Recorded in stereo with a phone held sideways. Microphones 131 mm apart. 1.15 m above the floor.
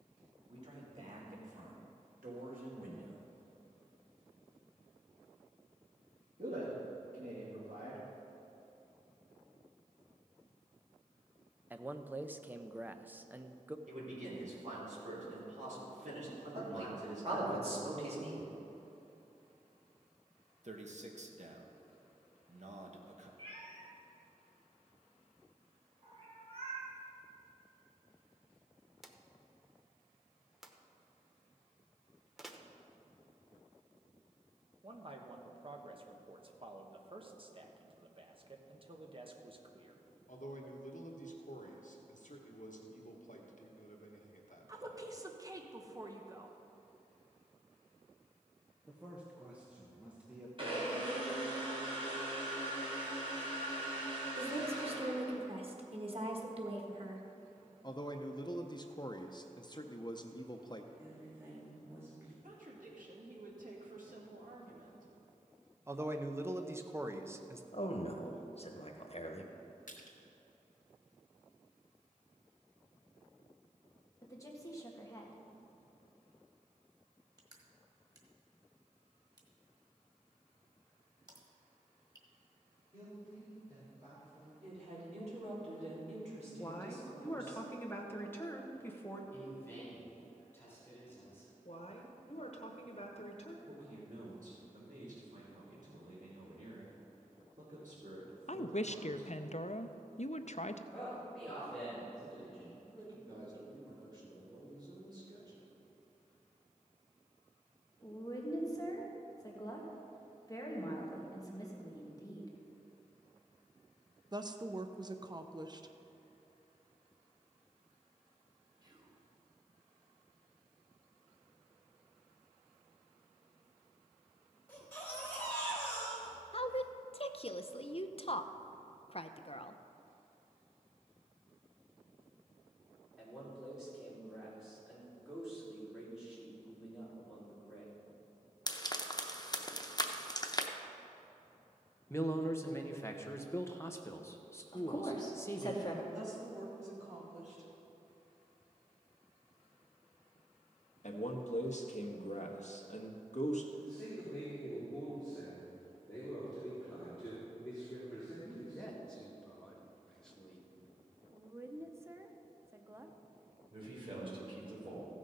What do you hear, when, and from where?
0.5 s a man speaking: 55° right (ahead or behind), 3.5 m; by 3.2 s 80° right, 4 m
6.4 s a man speaking: 75° right (ahead or behind), 2.5 m
11.7 s a man speaking: 15° right (ahead or behind), 0.6 m
13.9 s a man speaking: 60° right (ahead or behind), 4.5 m
16.6 s a man speaking: 50° right (ahead or behind), 2.5 m
20.6 s a man speaking: 60° right (ahead or behind), 1.3 m
23.4 s a cat meowing: 45° right (ahead or behind), 2.5 m
29.0 s a drawer: 5° right (ahead or behind), 0.9 m
34.8 s a man speaking: 40° right (ahead or behind), 1.1 m
40.3 s a man speaking: 70° left (ahead or behind), 1.4 m
44.7 s a woman speaking: 25° right (ahead or behind), 0.9 m
48.9 s a man speaking: 10° right (ahead or behind), 1.2 m
50.6 s a blender: 40° right (ahead or behind), 3 m
54.4 s a woman speaking: 45° right (ahead or behind), 1.5 m
57.8 s a man speaking: 35° left (ahead or behind), 0.6 m
61.0 s a woman speaking: 20° right (ahead or behind), 1.8 m
62.4 s a woman speaking: 75° right (ahead or behind), 2.5 m
65.9 s a man speaking: 20° right (ahead or behind), 0.7 m
67.7 s a man speaking: 50° left (ahead or behind), 1.1 m
69.9 s crushing: 70° left (ahead or behind), 1.5 m
74.2 s a woman speaking: 25° left (ahead or behind), 1.8 m
77.4 s crushing: 30° right (ahead or behind), 1.5 m
82.9 s a woman speaking: 35° right (ahead or behind), 4 m
84.6 s a woman speaking: 55° right (ahead or behind), 4 m
86.6 s a woman speaking: 15° left (ahead or behind), 1.1 m
89.3 s a man speaking: 15° left (ahead or behind), 3.5 m
91.7 s a woman speaking: 55° left (ahead or behind), 1.2 m
93.7 s a man speaking: 75° right (ahead or behind), 3 m
98.5 s a woman speaking: 55° left (ahead or behind), 0.5 m
100.9 s a man speaking: 5° left (ahead or behind), 4 m
102.8 s a man speaking: 30° right (ahead or behind), 4.5 m
108.0 s a woman speaking: 25° left (ahead or behind), 1.6 m
114.3 s a woman speaking: 30° right (ahead or behind), 0.6 m
118.8 s whispering: 30° right (ahead or behind), 1.0 m
124.7 s a baby crying: 10° left (ahead or behind), 3.5 m
126.5 s a woman speaking: 45° left (ahead or behind), 0.6 m
133.2 s a man speaking: 5° right (ahead or behind), 4 m
138.7 s frying: 30° left (ahead or behind), 0.7 m
142.1 s a man speaking: 20° left (ahead or behind), 1.0 m
144.7 s a woman speaking: 30° left (ahead or behind), 2 m
146.1 s a woman speaking: 60° right (ahead or behind), 3.5 m
151.0 s a man speaking: 60° left (ahead or behind), 1.3 m
153.7 s a man speaking: 5° left (ahead or behind), 3.5 m
158.4 s a man speaking: 5° left (ahead or behind), 2 m
161.3 s a woman speaking: 20° right (ahead or behind), 0.8 m
163.7 s a man speaking: 40° right (ahead or behind), 4 m